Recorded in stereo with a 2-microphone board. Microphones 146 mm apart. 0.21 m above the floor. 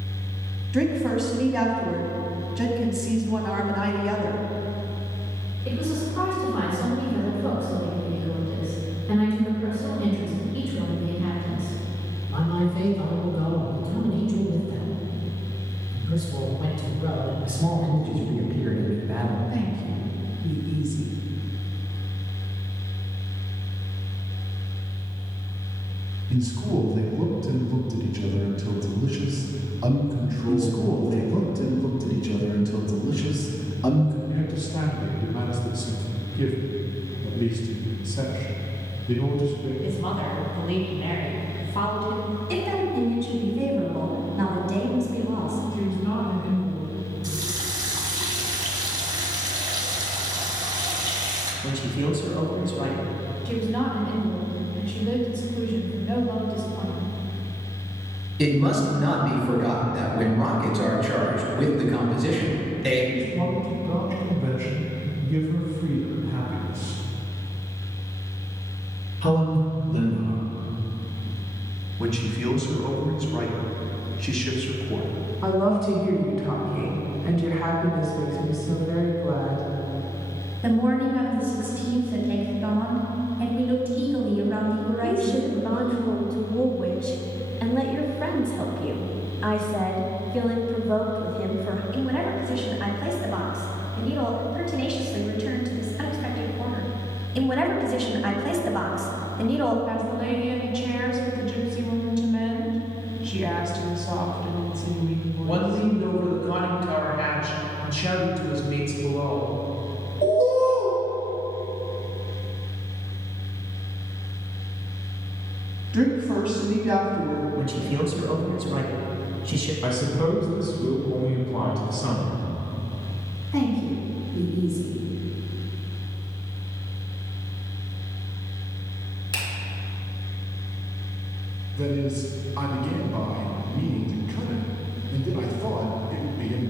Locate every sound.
0.7 s a woman speaking: 5° right (ahead or behind), 1.1 m
5.7 s a woman speaking: 20° left (ahead or behind), 2.5 m
12.3 s a man speaking: 30° left (ahead or behind), 2.0 m
17.4 s a man speaking: 10° right (ahead or behind), 1.3 m
19.5 s a woman speaking: 25° left (ahead or behind), 1.1 m
26.3 s a man speaking: 25° right (ahead or behind), 1.0 m
30.5 s a man speaking: 25° left (ahead or behind), 1.2 m
34.3 s a man speaking: 30° left (ahead or behind), 1.3 m
39.8 s a woman speaking: 40° left (ahead or behind), 1.8 m
42.5 s a woman speaking: 20° right (ahead or behind), 1.3 m
45.7 s a woman speaking: 25° left (ahead or behind), 2.5 m
47.2 s a running tap: 25° right (ahead or behind), 1.0 m
51.6 s a man speaking: 35° left (ahead or behind), 1.3 m
53.5 s a woman speaking: 10° left (ahead or behind), 1.6 m
58.4 s a man speaking: centre (ahead or behind), 1.8 m
63.1 s a man speaking: 20° right (ahead or behind), 1.3 m
69.2 s a man speaking: 60° left (ahead or behind), 2 m
72.0 s a man speaking: 5° left (ahead or behind), 1.3 m
75.4 s a woman speaking: centre (ahead or behind), 1.9 m
80.6 s a woman speaking: 15° right (ahead or behind), 1.4 m
85.0 s a woman speaking: 5° left (ahead or behind), 1.0 m
91.9 s a woman speaking: 5° right (ahead or behind), 1.4 m
97.3 s a woman speaking: centre (ahead or behind), 1.0 m
99.9 s a woman speaking: 5° right (ahead or behind), 1.2 m
105.4 s a woman speaking: 40° left (ahead or behind), 1.7 m
110.2 s a bird: 55° left (ahead or behind), 2.5 m
115.9 s a woman speaking: 10° right (ahead or behind), 1.1 m
117.6 s a man speaking: 40° right (ahead or behind), 1.3 m
119.8 s a man speaking: 30° left (ahead or behind), 1.8 m
123.5 s a woman speaking: 20° left (ahead or behind), 2 m
129.3 s a finger snap: 30° left (ahead or behind), 2.5 m
131.8 s a man speaking: 5° right (ahead or behind), 1.4 m